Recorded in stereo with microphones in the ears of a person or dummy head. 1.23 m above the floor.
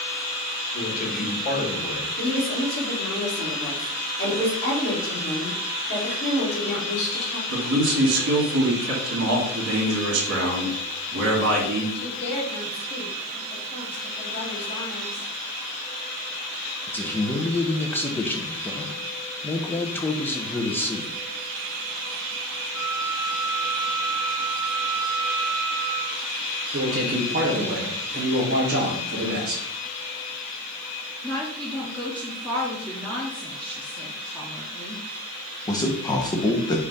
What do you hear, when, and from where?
0.7 s a man speaking: 55° left (ahead or behind), 1.7 m; by 2.1 s 30° left (ahead or behind), 1.7 m
2.2 s a woman speaking: 65° left (ahead or behind), 2.5 m
7.5 s a man speaking: 70° right (ahead or behind), 1.7 m
11.9 s a woman speaking: 40° left (ahead or behind), 2 m
16.9 s a man speaking: 5° left (ahead or behind), 0.6 m
22.7 s a flute: 5° left (ahead or behind), 1.3 m
26.7 s a man speaking: 55° right (ahead or behind), 1.2 m
31.2 s a woman speaking: 10° left (ahead or behind), 0.6 m
35.7 s a man speaking: 20° left (ahead or behind), 0.8 m